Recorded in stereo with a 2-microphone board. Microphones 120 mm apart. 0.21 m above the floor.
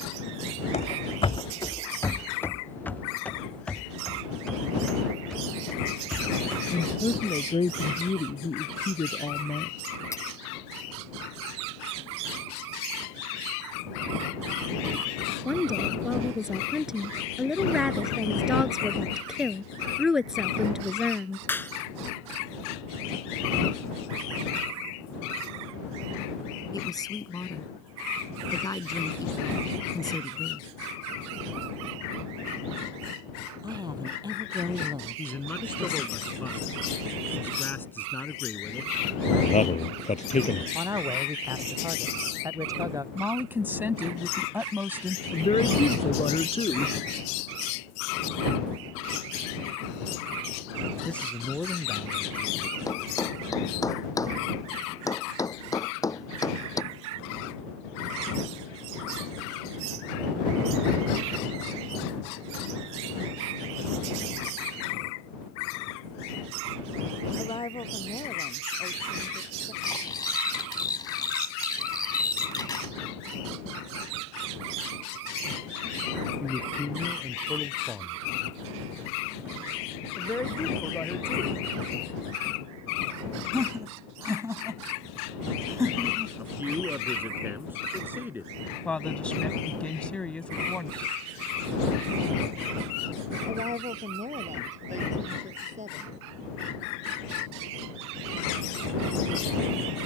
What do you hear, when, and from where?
0.7 s running footsteps: 70° left (ahead or behind); by 6.6 s centre (ahead or behind)
6.7 s a woman speaking: 50° left (ahead or behind)
10.1 s cutlery clinking: 25° left (ahead or behind)
15.4 s a woman speaking: 5° right (ahead or behind)
21.5 s a clap: 15° left (ahead or behind)
26.7 s a woman speaking: 30° left (ahead or behind)
33.6 s a woman speaking: 35° right (ahead or behind)
35.2 s a man speaking: 15° left (ahead or behind)
39.4 s a man speaking: 75° left (ahead or behind)
40.7 s a man speaking: 30° right (ahead or behind)
43.1 s a woman speaking: 15° right (ahead or behind)
45.3 s a man speaking: 55° left (ahead or behind)
51.0 s a man speaking: 10° left (ahead or behind)
52.9 s a thud: 30° left (ahead or behind)
67.4 s a woman speaking: 45° left (ahead or behind)
69.8 s cutlery clinking: 35° left (ahead or behind)
76.4 s a man speaking: 15° right (ahead or behind)
80.2 s a man speaking: 20° left (ahead or behind)
83.5 s laughter: 25° right (ahead or behind)
86.4 s a man speaking: 15° right (ahead or behind)
88.8 s a woman speaking: 10° left (ahead or behind)
93.5 s a woman speaking: 80° right